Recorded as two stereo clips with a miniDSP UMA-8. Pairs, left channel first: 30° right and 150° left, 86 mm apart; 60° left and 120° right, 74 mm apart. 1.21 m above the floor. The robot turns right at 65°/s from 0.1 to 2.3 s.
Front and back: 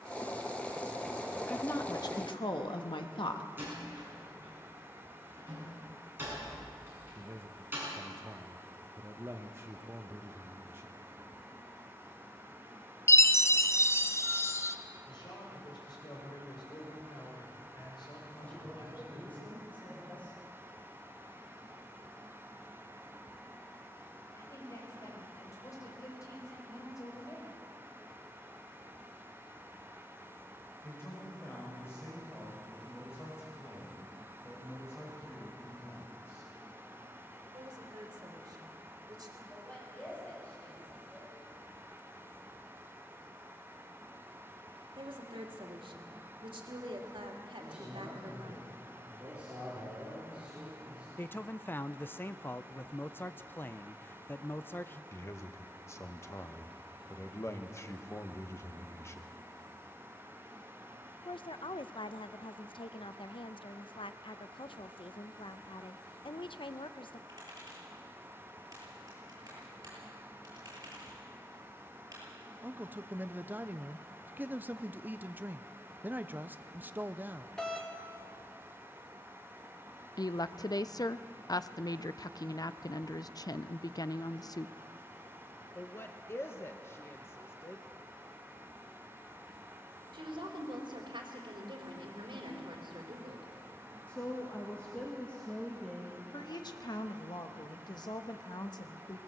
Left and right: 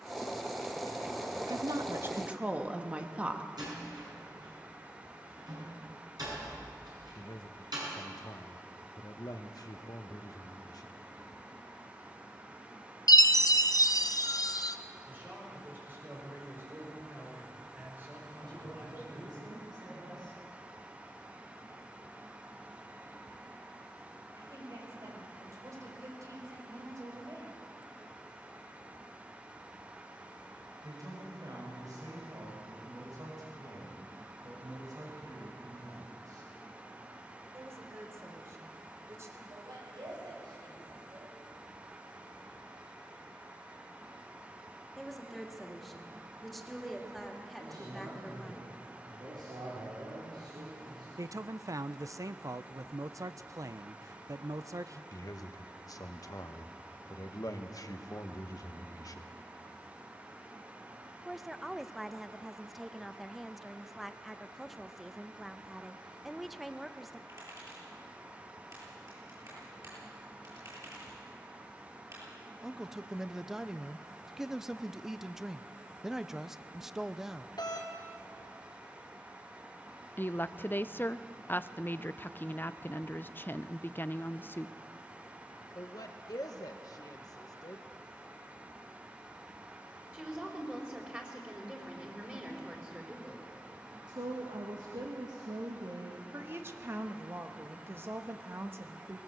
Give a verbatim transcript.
have not much control of my thoughts. Ti vedo salutare problematici poveri romanci. The shock of this discovery is overwhelming, and some consequences will be. Said yes. The next step ahead was to take Jane's hands all the way. They took him down to the same part of Mozart's playing that Mozart heard in Florence. There was a third solution, which nobody else actually accepted. There was a third solution, which Julia Cloud kept in the back of her mind. Beethoven found the same fault with Mozart's playing that Mozart... He hesitated some time, but at length she folded determination. Of course, they're always glad to have the peasants taken off their hands during the slack agricultural season, Blount added, and we train workers to... Uncle took them into the dining room to give them something to eat and drink. Then I dressed and stole down. Any luck today, sir? Asked the Major, tucking a napkin under his chin and beginning on the soup. Well, what is it? She insisted. She was often both sarcastic and indifferent in her manner towards Sir Dougal. So I will fill with snowy day. For each pound of log wood, dissolve an ounce of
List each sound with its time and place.
1.5 s a woman speaking: 105° right, 1.5 m; by 3.5 s 50° right, 1.5 m
3.6 s a door slam: 145° right, 8 m
7.2 s a man speaking: 90° left, 0.9 m
13.1 s a chime: 30° left, 0.8 m
15.1 s a man speaking: 60° right, 6.5 m
18.3 s a man speaking: 100° right, 9.5 m
24.4 s a woman speaking: 80° right, 5.5 m
30.8 s a man speaking: 90° right, 5 m
37.5 s a woman speaking: 175° right, 3.5 m
39.5 s a woman speaking: 100° right, 9 m
45.0 s a woman speaking: 150° left, 2.5 m
47.6 s a man speaking: 135° right, 4.5 m
51.2 s a man speaking: 90° right, 0.6 m
55.1 s a man speaking: 25° left, 1.3 m
61.2 s a woman speaking: 35° right, 0.6 m
67.3 s tapping: 160° right, 9.5 m
72.6 s a man speaking: 160° left, 0.6 m
77.6 s a doorbell: 55° left, 2.5 m
80.2 s a woman speaking: straight ahead, 0.5 m
85.8 s a woman speaking: 30° left, 1.1 m
90.1 s a woman speaking: 170° left, 3.5 m
94.1 s a woman speaking: 105° right, 1.9 m
96.3 s a woman speaking: 65° right, 1.3 m